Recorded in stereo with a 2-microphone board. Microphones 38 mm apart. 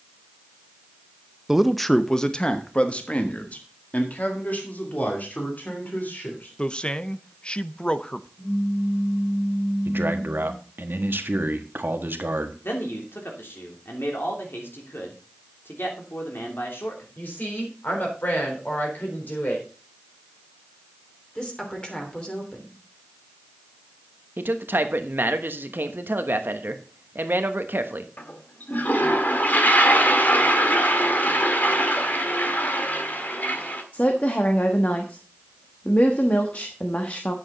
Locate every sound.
1.5 s a man speaking: 15° right (ahead or behind), 0.6 m; by 6.5 s 45° left (ahead or behind), 3.5 m
6.6 s a man speaking: 25° left (ahead or behind), 0.6 m
8.4 s a pop: 75° left (ahead or behind), 4 m
9.8 s a man speaking: 70° right (ahead or behind), 1.4 m
12.6 s a man speaking: 75° left (ahead or behind), 3 m
17.2 s a woman speaking: 55° left (ahead or behind), 4 m
21.4 s a woman speaking: 30° left (ahead or behind), 3 m
24.4 s a man speaking: 65° right (ahead or behind), 1.2 m
28.2 s a toilet flushing: 50° left (ahead or behind), 1.6 m
33.9 s a woman speaking: 40° left (ahead or behind), 1.1 m